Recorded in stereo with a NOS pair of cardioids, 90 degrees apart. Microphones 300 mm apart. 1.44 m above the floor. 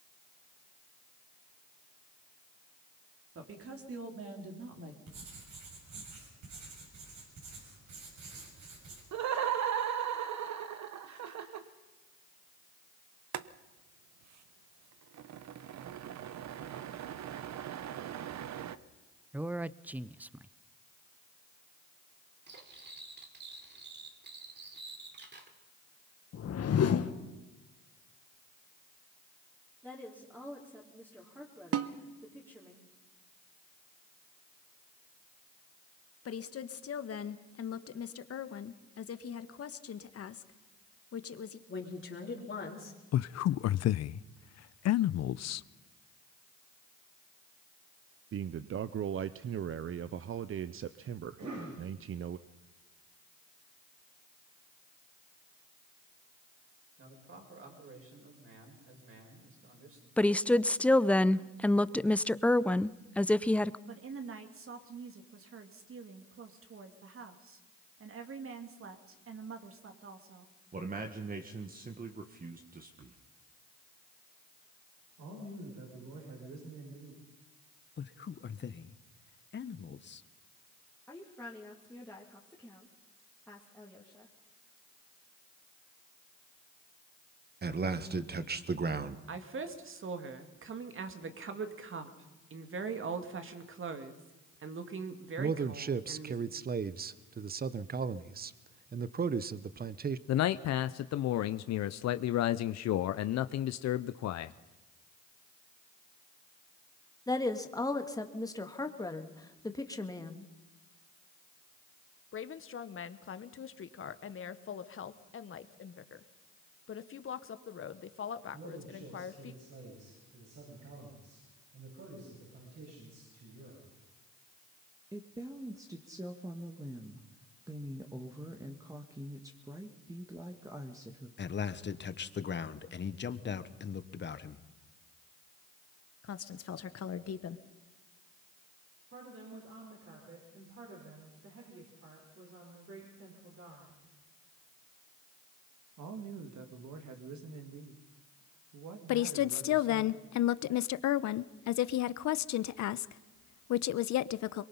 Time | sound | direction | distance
3.4 | a woman speaking | 50° right | 3.5 m
5.1 | writing | 70° right | 8 m
9.1 | laughter | 65° right | 1.1 m
13.3 | boiling | 65° right | 0.9 m
19.3 | a man speaking | 5° right | 0.6 m
22.5 | cutlery clinking | 35° right | 2.5 m
26.3 | a whoosh | 55° left | 1.5 m
29.8 | a woman speaking | 5° right | 3.5 m
31.7 | a snare drum | 55° right | 1.2 m
36.2 | a woman speaking | 50° left | 1.5 m
41.7 | a woman speaking | 40° left | 3 m
43.1 | a man speaking | 60° left | 0.6 m
48.3 | a man speaking | 45° right | 0.7 m
51.4 | a cough | 65° right | 7 m
57.0 | a man speaking | 45° right | 7 m
60.2 | a woman speaking | 5° left | 0.5 m
63.9 | a woman speaking | 45° right | 2.5 m
70.7 | a man speaking | 30° right | 1.6 m
75.2 | a man speaking | 65° right | 6.5 m
78.0 | a man speaking | 35° left | 1.1 m
81.1 | a woman speaking | 5° left | 2.5 m
87.6 | a man speaking | 35° right | 1.5 m
89.3 | a woman speaking | 45° right | 2.5 m
95.4 | a man speaking | 30° right | 0.8 m
100.3 | a man speaking | 65° left | 0.7 m
107.3 | a woman speaking | 10° left | 1.9 m
112.3 | a woman speaking | 45° left | 1.4 m
118.5 | a man speaking | 60° right | 9.5 m
125.1 | a woman speaking | 10° right | 1.7 m
131.4 | a man speaking | 40° left | 1.2 m
136.2 | a woman speaking | 55° left | 1.5 m
139.1 | a woman speaking | 45° right | 5 m
146.0 | a man speaking | 70° right | 2.5 m
149.1 | a woman speaking | 70° left | 0.7 m